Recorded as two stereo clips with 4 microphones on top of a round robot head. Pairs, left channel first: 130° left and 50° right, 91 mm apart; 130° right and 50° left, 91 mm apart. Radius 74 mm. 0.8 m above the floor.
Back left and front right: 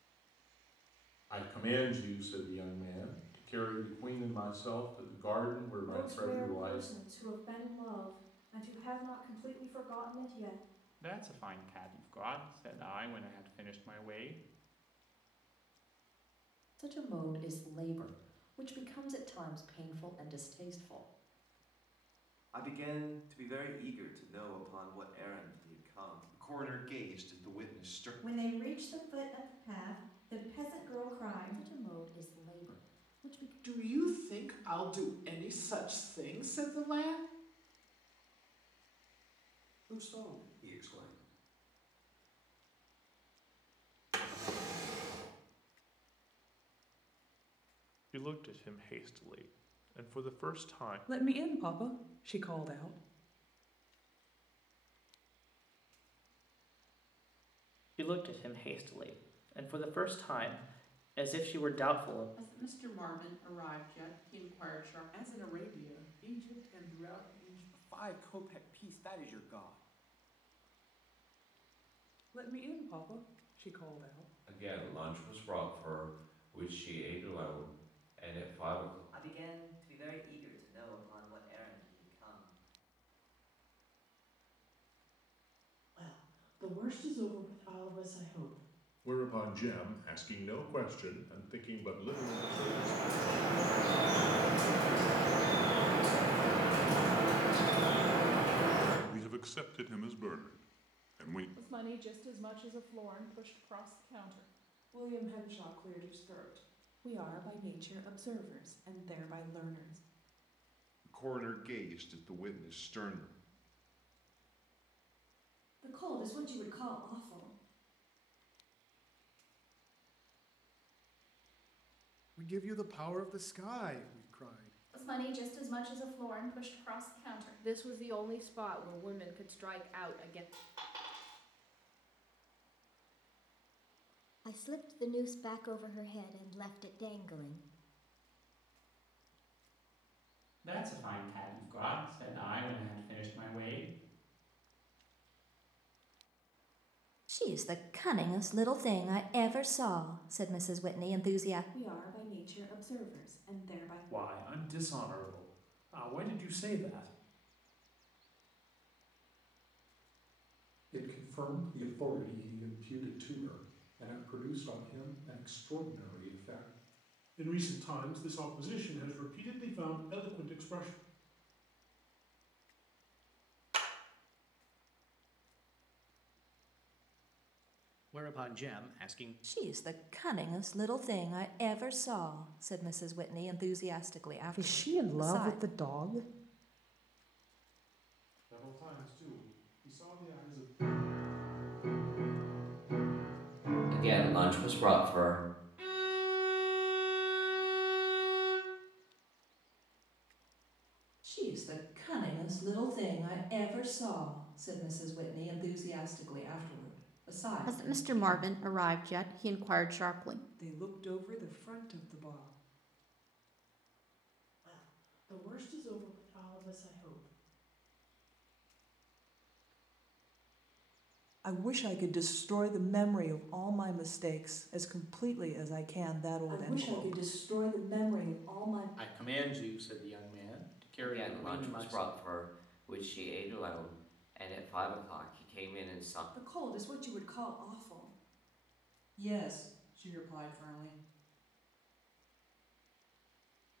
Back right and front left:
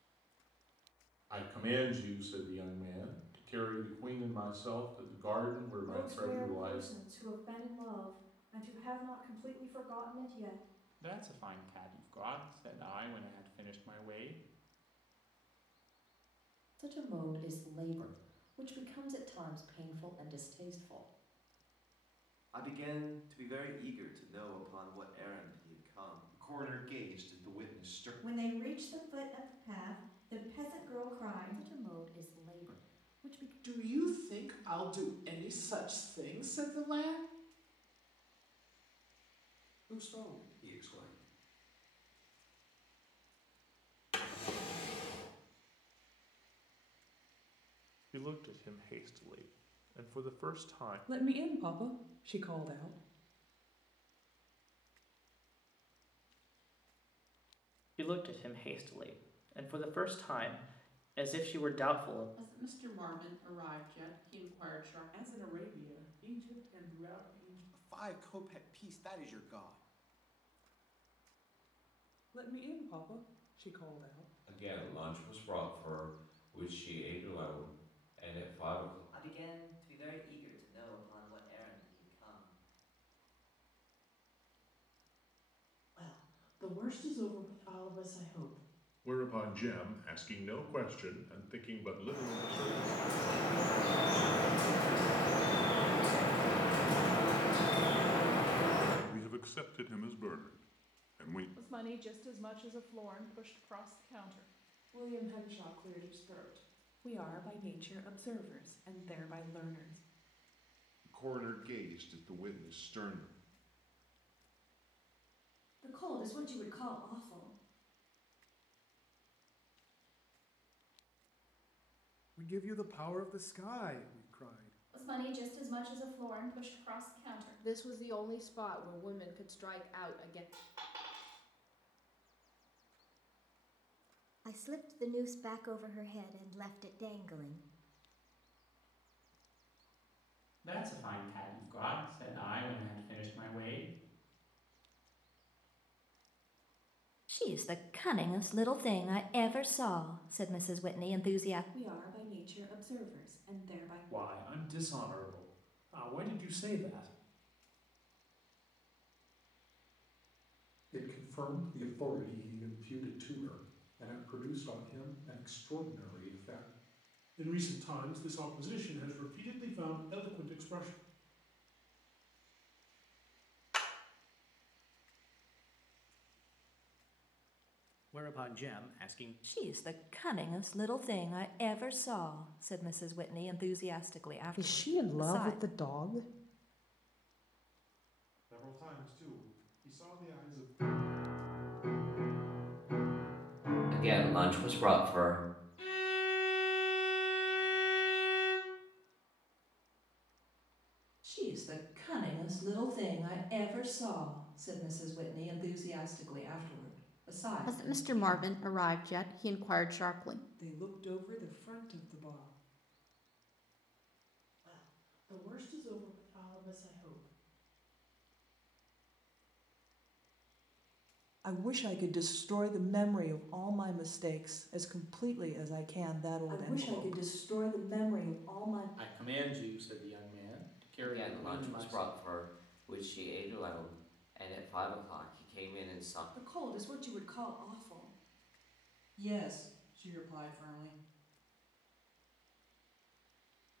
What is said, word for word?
I command you, said the young man, to carry the queen and myself to the garden where my treasure lies. Persons who have been in love, and who have not completely forgotten it yet. That's a fine cat you've got, said I when I had finished my way. Such a mode is labor, which becomes at times painful and distasteful. I began to be very eager to know upon what errand he had come. The coroner gazed at the witness sternly. When they reached the foot of the path, the peasant girl cried, such a mode is labor, which be Do you think I'll do any such thing, said the lad. Who spoke? He exclaimed. She looked at him hastily, and for the first time, Let me in, Papa, she called out. She looked at him hastily, and for the first time, as if she were doubtful of... Hasn't Mister Marmon arrived yet? He inquired sharply. As in Arabia, Egypt, and throughout Egypt. A five kopeck piece, that is your God. Let me in, Papa, she called out. Again, lunch was brought for her, which she ate alone, and at five o'clock... I began to be very eager to know upon what errand he had come. Well, the worst is over with all of us, I hope. Whereupon Jem, asking no question and thinking but little of we have accepted him as Bernard, and we... With money just as much as a florin pushed across the counter. William Henshaw cleared his throat. We are by nature observers, and thereby learners. The coroner gazed at the witness sternly. The cold is what you would call awful. We give you the power of the sky, we cried. Was money just as much as a florin pushed across the counter. This was the only spot where women could strike out against... I slipped the noose back over her head and left it dangling. That's a fine cat you've got, said I when I had finished my way. She is the cunningest little thing I ever saw, said Missus Whitney enthusiastically. We are by nature observers, and thereby... Why, I'm dishonorable. Ah, why did you say that? It confirmed the authority he imputed to her, and it produced on him an extraordinary effect. In recent times, this opposition has repeatedly found eloquent expression. Whereupon Jem, asking, She is the cunningest little thing I ever saw, said Missus Whitney enthusiastically after. Is she in love Beside. with the dog? Several times, too. He saw the eyes of... Again, lunch was brought for her. She is the cunningest little thing I ever saw, said Missus Whitney enthusiastically afterward. Aside. Hasn't Mister Marvin arrived yet? He inquired sharply. They looked over the front of the bar. Well, the worst is over with all of us, I hope. I wish I could destroy the memory of all my mistakes as completely as I can that old envelope. I wish I could destroy the memory of all my... I command you, said the young man, to carry out the lunch was brought for her, which she ate alone. And at five o'clock he came in and saw... The cold is what you would call awful. Yes, she replied firmly.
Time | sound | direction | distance
1.3 | a man speaking | 90° left | 1.6 m
5.8 | a woman speaking | straight ahead | 4 m
11.0 | a man speaking | 25° left | 1.0 m
16.8 | a woman speaking | 35° left | 2.5 m
22.5 | a man speaking | 10° left | 1.8 m
26.3 | a man speaking | 40° left | 1.9 m
28.2 | a woman speaking | 15° left | 4.5 m
31.5 | a woman speaking | 115° left | 1.3 m
33.6 | a woman speaking | 25° left | 2 m
39.9 | a man speaking | 100° right | 3 m
44.1 | a drawer | 105° right | 1.0 m
48.1 | a man speaking | 55° left | 0.6 m
51.1 | a woman speaking | 45° left | 0.9 m
58.0 | a man speaking | 175° left | 1.0 m
62.4 | a woman speaking | 70° left | 2.5 m
65.1 | a woman speaking | 45° left | 2.5 m
67.7 | a man speaking | 145° left | 1.0 m
72.3 | a woman speaking | 165° right | 1.0 m
74.5 | a man speaking | 120° right | 4 m
79.1 | a man speaking | 110° right | 2.5 m
86.0 | a woman speaking | 85° right | 1.9 m
89.0 | a man speaking | 160° left | 1.0 m
92.1 | dripping | 95° right | 3.5 m
99.1 | a man speaking | 135° right | 0.6 m
101.6 | a woman speaking | 30° right | 0.7 m
104.9 | a woman speaking | 15° left | 2.5 m
107.0 | a woman speaking | 65° right | 1.2 m
111.0 | a man speaking | 45° left | 0.7 m
115.8 | a woman speaking | 85° right | 1.7 m
122.4 | a man speaking | 145° right | 0.7 m
124.9 | a woman speaking | 45° left | 4.5 m
127.6 | a woman speaking | 115° right | 0.9 m
130.5 | a dropped coin | straight ahead | 4.5 m
134.4 | a woman speaking | 100° left | 0.6 m
140.6 | a man speaking | 90° right | 4 m
147.3 | a woman speaking | 75° right | 0.6 m
151.7 | a woman speaking | 75° left | 2 m
154.1 | a man speaking | 15° left | 1.7 m
160.9 | a man speaking | 85° right | 3.5 m
167.4 | a man speaking | 30° left | 3.5 m
173.7 | a clap | 50° right | 1.2 m
178.1 | a man speaking | 115° right | 0.6 m
179.4 | a woman speaking | 80° right | 0.6 m
184.6 | a woman speaking | 95° right | 0.5 m
188.5 | a man speaking | 20° right | 2 m
190.8 | a piano | 60° right | 3.5 m
193.9 | a man speaking | 25° right | 3 m
195.8 | a violin | 125° right | 1.3 m
201.2 | a woman speaking | straight ahead | 1.9 m
207.7 | a woman speaking | 95° right | 0.5 m
210.6 | a woman speaking | 145° right | 1.2 m
214.6 | a woman speaking | 15° left | 4 m
221.4 | a woman speaking | 5° left | 0.7 m
226.5 | a woman speaking | 85° right | 2 m
229.0 | a man speaking | 45° left | 1.6 m
231.0 | a man speaking | 160° right | 1.4 m
236.3 | a woman speaking | 5° left | 1.9 m
239.2 | a woman speaking | 15° left | 5 m